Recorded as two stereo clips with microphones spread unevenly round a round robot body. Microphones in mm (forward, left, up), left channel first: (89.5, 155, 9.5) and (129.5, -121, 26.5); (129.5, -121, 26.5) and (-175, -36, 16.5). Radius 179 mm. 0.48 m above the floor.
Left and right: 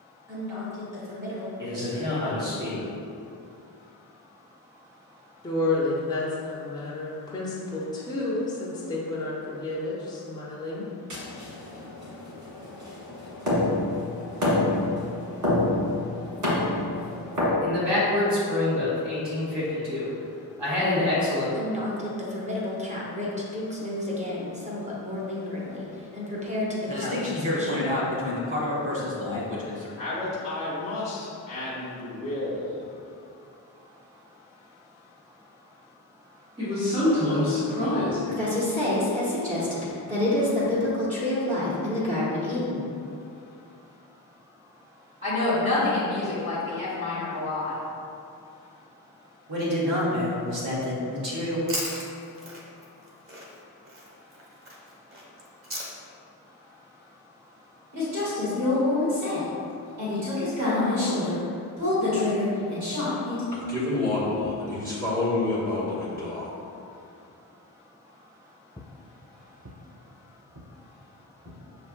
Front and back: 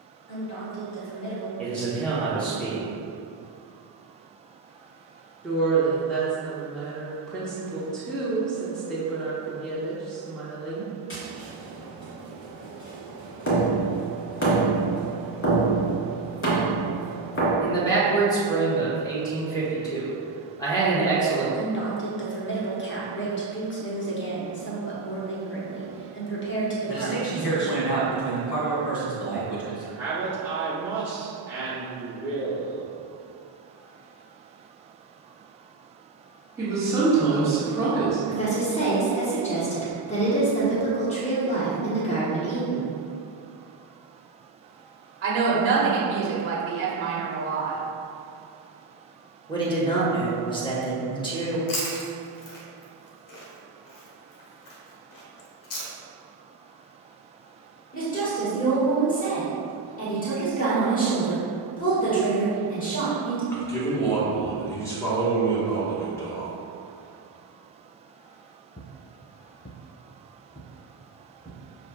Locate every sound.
0.3 s a woman speaking: 30° right, 1.5 m
1.6 s a man speaking: 100° right, 0.9 m
5.4 s a woman speaking: 75° left, 0.7 m
11.1 s tapping: 65° right, 1.6 m
17.6 s a man speaking: 95° right, 1.8 m
21.5 s a woman speaking: 30° right, 0.9 m
26.9 s a man speaking: 40° right, 1.6 m
30.0 s a man speaking: 90° left, 0.9 m
36.6 s a woman speaking: 135° right, 1.3 m
38.3 s a woman speaking: 60° right, 1.0 m
45.2 s a woman speaking: 150° right, 1.6 m
49.5 s a man speaking: 90° right, 1.3 m
51.7 s chewing: 40° right, 1.0 m
57.9 s a woman speaking: 80° right, 1.7 m
63.5 s a man speaking: 90° right, 1.1 m
68.8 s footsteps: 20° left, 0.5 m; by 72.0 s 80° right, 2 m